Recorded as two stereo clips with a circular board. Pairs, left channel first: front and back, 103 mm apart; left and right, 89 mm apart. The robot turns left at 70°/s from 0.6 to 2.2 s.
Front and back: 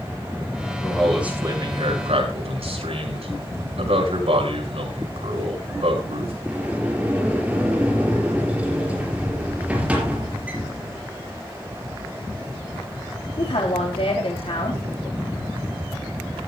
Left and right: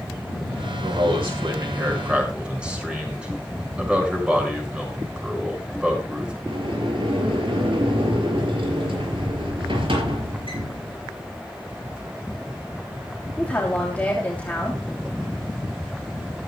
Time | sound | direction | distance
0.8 | a man speaking | 70° right | 6 m
6.5 | a sliding door | 105° right | 5 m
13.4 | a woman speaking | 15° left | 3 m